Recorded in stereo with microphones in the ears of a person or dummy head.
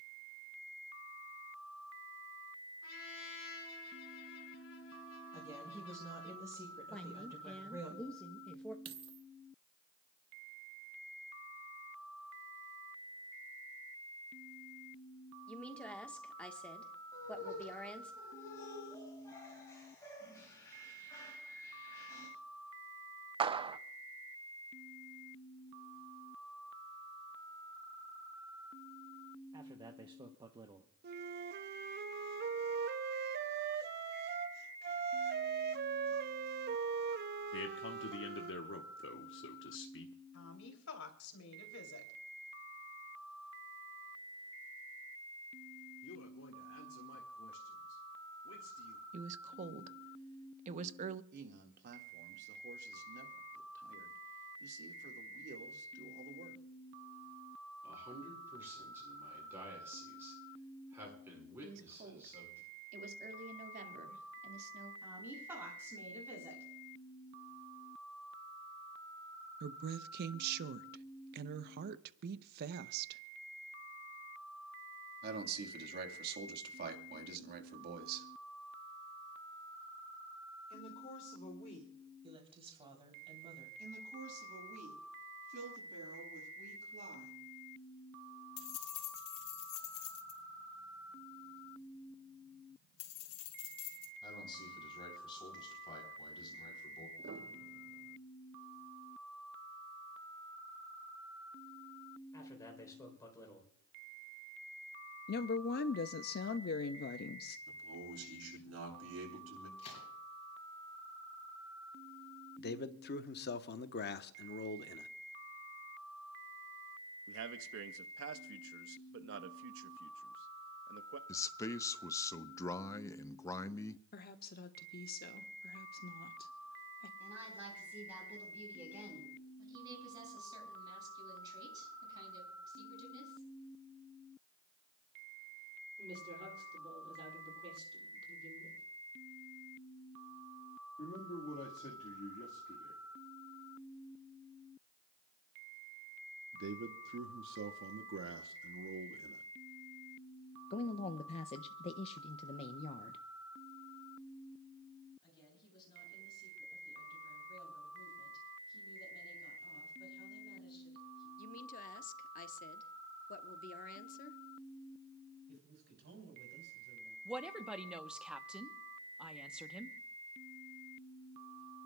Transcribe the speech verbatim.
Again, he was not in the secret of Finding the Underground and Railroad. Losing a fortune. You mean to ask, I said, what will be our answer? After that, they spoke but little. They had come to the end of their rope, though, so to speak. Tommy Fox made a visit. You are going to answer my questions. Whence do you... It was cold. It was early... Being on platforms, the horses never get tired. You see, for the wheels do all the work. A hundred persons in my diocese have been witnesses it was cold. of... It was early in November, and the snow... Tommy Fox made a visit. Her breath came short, and her heart beat fast. I don't see if it is right for soldiers to fight, why it isn't right for boys. In the course of a week, he left his father and mother. In the course of a week, filled a barrel with weak lye. I don't see if it is right for soldiers to fight, why it isn't right for boys. After that, they spoke but little. Number one doesn't sound very inviting. Suppose he should not be able to make... David threw himself on the grass and rolled in it. We have experience of past futures, but not of future futures. And the que- His face was so dry and grimy. Perhaps it ought to be so. Perhaps not. I... And I'd like to see that little beauty again. But he may possess a certain masculine trait, a kind of secretiveness. Mister Huxtable is out of the question to begin with. Remember what I said to you yesterday. David threw himself on the grass and rolled in it. Going along the passage, they issued into the main yard. Again, he was not in the secret of the Underground Railroad movement. He knew that many got off, but how they managed it... He... You mean to ask, I said, what will be our answer? If Mousqueton were with us, is there... What everybody knows, Captain, I answered him.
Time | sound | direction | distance
2.8 | a trumpet | 70° left (ahead or behind) | 3 m
5.3 | a woman speaking | 10° right (ahead or behind) | 4.5 m
6.9 | a woman speaking | 5° left (ahead or behind) | 1.0 m
8.8 | a dropped coin | 30° right (ahead or behind) | 1.0 m
15.5 | a woman speaking | 10° left (ahead or behind) | 1.4 m
17.1 | laughter | 15° left (ahead or behind) | 6 m
23.4 | a clap | 25° right (ahead or behind) | 0.5 m
29.5 | a man speaking | 20° right (ahead or behind) | 0.9 m
31.0 | a flute | 40° right (ahead or behind) | 0.6 m
37.5 | a man speaking | 60° left (ahead or behind) | 1.1 m
40.3 | a woman speaking | 80° left | 3 m
46.0 | a man speaking | 65° left (ahead or behind) | 1.9 m
49.1 | a woman speaking | 40° right (ahead or behind) | 0.9 m
51.3 | a man speaking | 50° right (ahead or behind) | 1.9 m
57.8 | a man speaking | 15° right (ahead or behind) | 10 m
61.6 | a woman speaking | 45° right (ahead or behind) | 2.5 m
65.0 | a woman speaking | 10° right (ahead or behind) | 8 m
69.6 | a woman speaking | 55° right (ahead or behind) | 0.7 m
75.2 | a man speaking | 55° right (ahead or behind) | 1.8 m
80.7 | a woman speaking | 35° left (ahead or behind) | 2.5 m
82.2 | a woman speaking | 25° right (ahead or behind) | 3.5 m
83.8 | a woman speaking | 50° right (ahead or behind) | 7.5 m
88.6 | keys jangling | 85° left | 3.5 m
94.2 | a man speaking | 25° left (ahead or behind) | 3.5 m
97.2 | a piano | 65° right (ahead or behind) | 1.6 m
102.3 | a man speaking | 20° left (ahead or behind) | 4 m
105.3 | a woman speaking | 45° left (ahead or behind) | 0.6 m
107.7 | a man speaking | 70° right (ahead or behind) | 7.5 m
109.8 | a gunshot | 35° left (ahead or behind) | 7 m
112.6 | a man speaking | 50° left (ahead or behind) | 0.9 m
117.3 | a man speaking | 60° right (ahead or behind) | 1.0 m
121.3 | a man speaking | 15° left (ahead or behind) | 0.6 m
124.1 | a woman speaking | 45° left (ahead or behind) | 1.2 m
127.2 | a woman speaking | 10° right (ahead or behind) | 10 m
129.6 | a woman speaking | 25° right (ahead or behind) | 7.5 m
136.0 | a woman speaking | 30° right (ahead or behind) | 9 m
141.0 | a man speaking | 40° left (ahead or behind) | 1.9 m
146.5 | a man speaking | 60° right (ahead or behind) | 0.9 m
150.7 | a man speaking | 30° left (ahead or behind) | 0.6 m
155.2 | a woman speaking | 25° left (ahead or behind) | 8 m
161.4 | a woman speaking | 45° left (ahead or behind) | 0.9 m
165.5 | a man speaking | 55° right (ahead or behind) | 6 m
167.2 | a woman speaking | centre (ahead or behind) | 0.9 m